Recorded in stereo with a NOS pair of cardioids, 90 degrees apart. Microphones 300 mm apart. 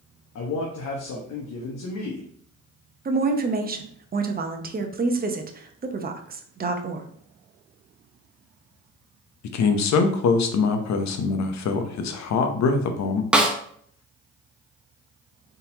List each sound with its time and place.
0.3 s a man speaking: 65° left, 1.1 m
3.0 s a woman speaking: 30° right, 0.8 m
9.4 s a man speaking: 65° left, 0.8 m
13.3 s a snare drum: 5° right, 1.0 m